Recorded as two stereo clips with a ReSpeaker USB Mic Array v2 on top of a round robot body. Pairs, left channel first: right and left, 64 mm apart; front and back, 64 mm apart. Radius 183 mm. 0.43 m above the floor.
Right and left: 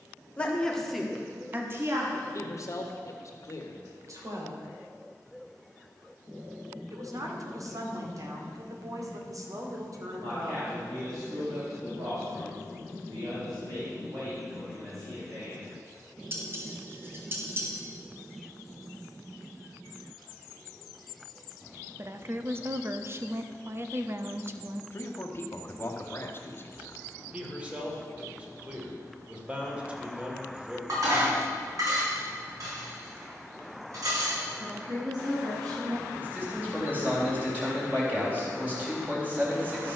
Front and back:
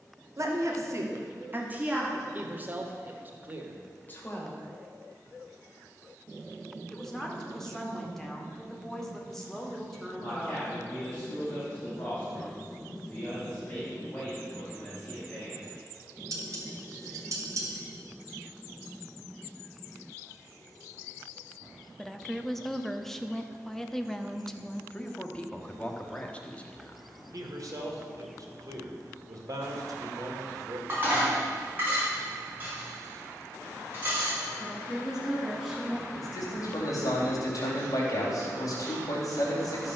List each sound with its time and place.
0.4 s a woman speaking: 160° right, 2.5 m; by 2.2 s 100° left, 2 m
2.3 s a man speaking: 125° right, 1.7 m
4.1 s a woman speaking: 60° left, 2.5 m
6.9 s a woman speaking: 80° left, 2 m
10.2 s a man speaking: 75° left, 4.5 m
16.3 s dishes clattering: 145° left, 1.8 m
22.0 s a woman speaking: 80° left, 1.0 m
24.9 s a man speaking: 60° right, 1.5 m
27.3 s a man speaking: 160° left, 2.5 m
30.9 s dishes clattering: 120° left, 4.5 m
34.6 s a woman speaking: 95° left, 5 m
36.1 s a man speaking: 25° left, 3.5 m